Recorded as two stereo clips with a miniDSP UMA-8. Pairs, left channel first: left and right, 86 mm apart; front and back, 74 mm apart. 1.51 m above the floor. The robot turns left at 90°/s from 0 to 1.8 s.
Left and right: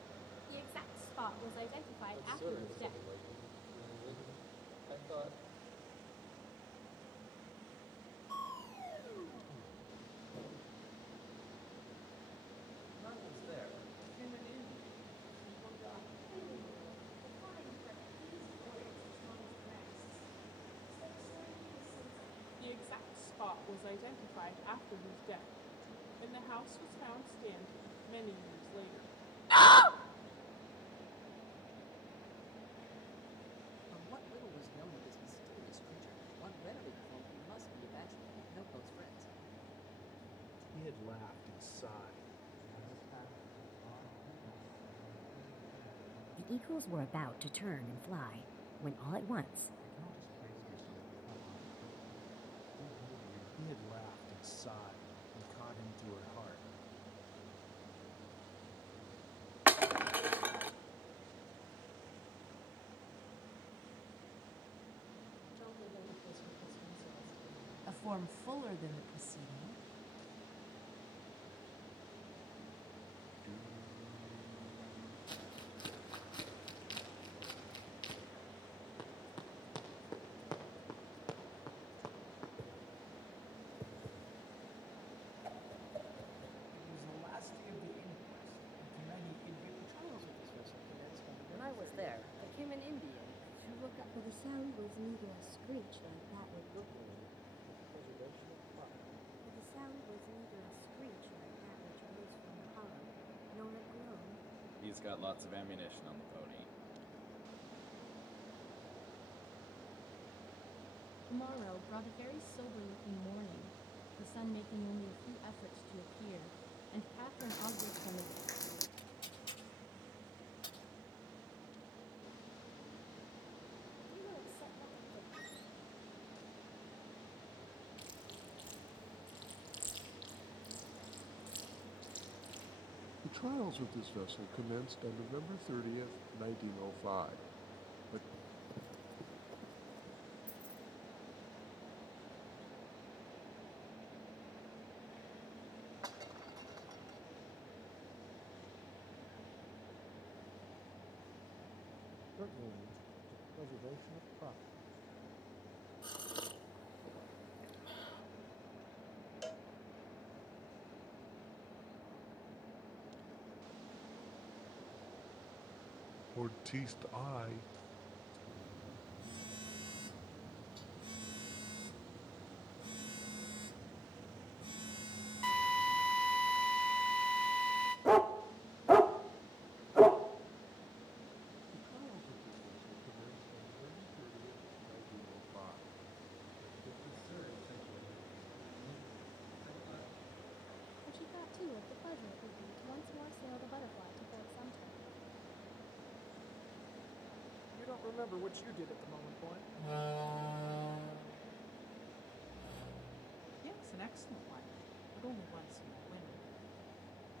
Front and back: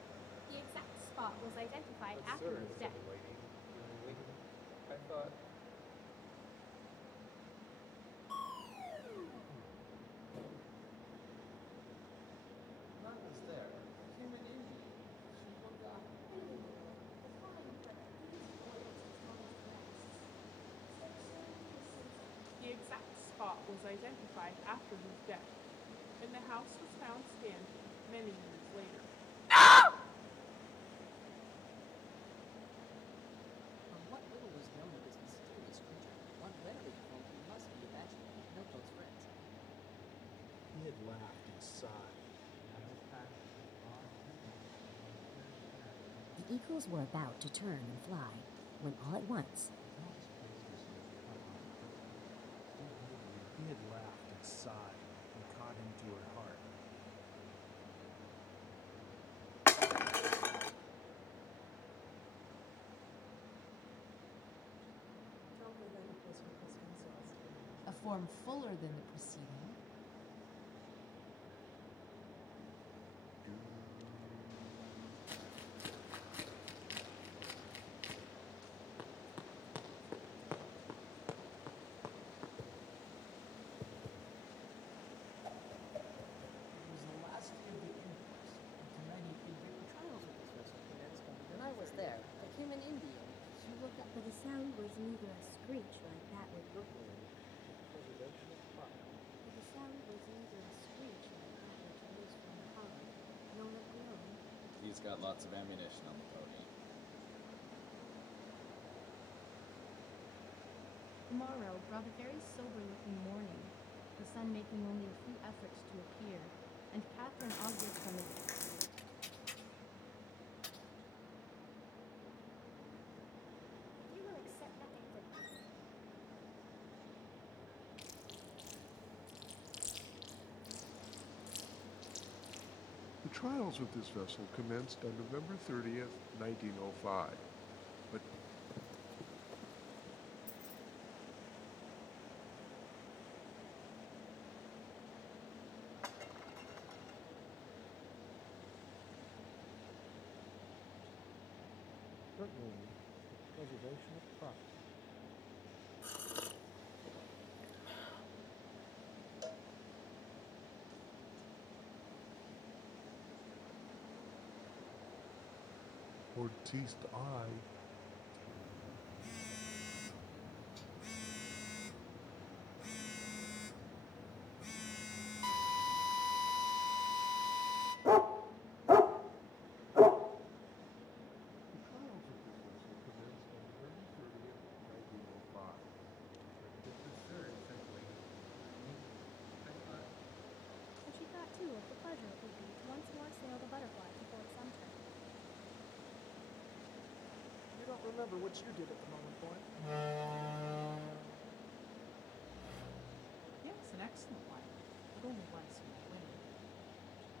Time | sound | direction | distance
0.5 | a woman speaking | 140° right | 2 m
2.1 | a man speaking | 125° right | 4.5 m
8.3 | crushing | 90° left | 1.5 m
12.9 | a man speaking | 160° left | 7.5 m
16.1 | a woman speaking | 170° left | 8.5 m
22.6 | a woman speaking | 115° left | 2 m
29.5 | a scream | 85° left | 0.7 m
33.9 | a man speaking | 140° left | 2.5 m
40.7 | a man speaking | 40° left | 1.6 m
42.6 | a man speaking | 85° left | 9.5 m
46.4 | a woman speaking | 160° left | 0.6 m
49.8 | a man speaking | 160° right | 7.5 m
53.6 | a man speaking | 130° left | 1.4 m
59.7 | breaking glass | 40° right | 1.3 m
65.5 | a woman speaking | 125° left | 8 m
67.9 | a woman speaking | 30° right | 1.2 m
73.4 | singing | 145° right | 1.8 m
75.3 | crumpling | 120° left | 7 m
79.0 | running footsteps | 115° left | 5.5 m
82.6 | a whoosh | 155° right | 4 m
86.7 | a man speaking | 160° right | 7 m
89.8 | a man speaking | 130° right | 2.5 m
91.5 | a man speaking | 25° right | 0.9 m
94.2 | a woman speaking | 120° right | 3 m
96.7 | a man speaking | 100° right | 2.5 m
99.5 | a woman speaking | 160° right | 1.9 m
104.8 | a man speaking | 160° right | 2.5 m
111.3 | a woman speaking | 80° left | 1.4 m
117.4 | dripping | 50° left | 0.8 m
119.0 | tearing paper | 80° left | 6 m
124.0 | a woman speaking | 80° left | 5 m
125.3 | a squeak | straight behind | 2.5 m
128.0 | chewing | 100° left | 9 m
133.2 | a man speaking | 85° right | 1.0 m
138.3 | running footsteps | 90° right | 3.5 m
140.5 | keys jangling | 170° right | 8.5 m
146.0 | breaking glass | 135° right | 4.5 m
152.4 | a man speaking | 50° right | 0.7 m
156.0 | a gasp | 60° left | 2.0 m
159.4 | a cowbell | 175° left | 0.6 m
166.3 | a man speaking | 170° left | 1.1 m
168.5 | a phone buzzing | 90° right | 3 m
175.4 | a drill | 165° left | 3.5 m
178.1 | a dog barking | 175° left | 1.3 m
181.7 | a man speaking | 145° right | 1.6 m
187.0 | a man speaking | 70° left | 9 m
191.1 | a woman speaking | 60° left | 0.8 m
197.8 | a woman speaking | 30° left | 1.3 m
199.8 | a door slam | 105° left | 6.5 m
203.6 | a woman speaking | 140° left | 2.5 m